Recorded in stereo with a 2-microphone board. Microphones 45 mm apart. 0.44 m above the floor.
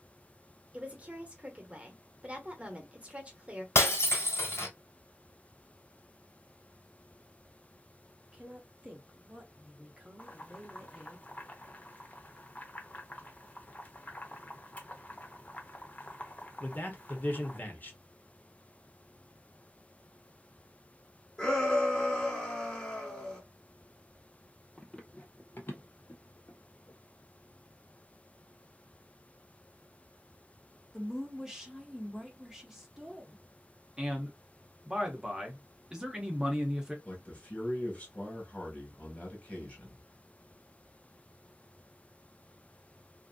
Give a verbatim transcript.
It was a curious, crooked way, but at that moment it stretched clear. Cannot think what may come and they might have. With that, the vision vanished. The moon was shining right where she stood. And, by the by, is there any money in the affair? Like the fury of Squire Hardy on that occasion,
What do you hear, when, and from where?
0.7 s a woman speaking: 30° right (ahead or behind), 1.0 m
3.8 s breaking glass: 65° left (ahead or behind), 1.5 m
8.3 s a woman speaking: 20° right (ahead or behind), 1.0 m
10.2 s boiling: 30° left (ahead or behind), 0.7 m
16.6 s a man speaking: 35° left (ahead or behind), 1.0 m
21.4 s a shout: 10° left (ahead or behind), 1.0 m
24.8 s running footsteps: 15° left (ahead or behind), 0.6 m; by 27.0 s 70° left (ahead or behind), 1.3 m
30.9 s a woman speaking: 15° right (ahead or behind), 0.9 m
34.0 s a man speaking: 20° right (ahead or behind), 0.8 m
37.0 s a man speaking: 25° left (ahead or behind), 1.5 m